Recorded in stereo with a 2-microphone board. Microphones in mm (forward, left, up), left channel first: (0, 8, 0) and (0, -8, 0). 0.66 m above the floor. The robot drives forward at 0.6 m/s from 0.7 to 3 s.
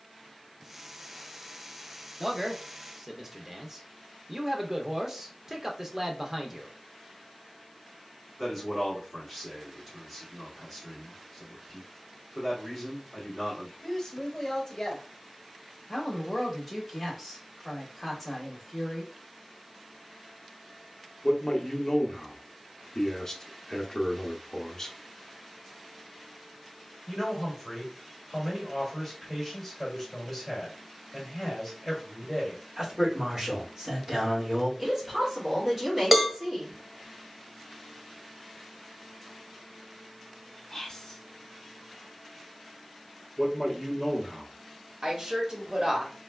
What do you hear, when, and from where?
2.2 s a man speaking: 20° right (ahead or behind), 0.8 m; by 6.8 s 25° right (ahead or behind), 0.7 m
8.4 s a man speaking: 5° right (ahead or behind), 2.0 m
13.8 s a woman speaking: 35° left (ahead or behind), 1.0 m
15.9 s a woman speaking: centre (ahead or behind), 1.8 m
21.2 s a man speaking: 35° left (ahead or behind), 0.7 m
27.1 s a man speaking: 5° right (ahead or behind), 2 m
32.8 s a man speaking: 30° right (ahead or behind), 1.7 m
34.8 s a woman speaking: 30° right (ahead or behind), 1.8 m
36.1 s a cowbell: 15° right (ahead or behind), 0.9 m
40.7 s whispering: 40° left (ahead or behind), 1.2 m
43.4 s a man speaking: 20° left (ahead or behind), 1.9 m
45.0 s a woman speaking: 45° right (ahead or behind), 1.3 m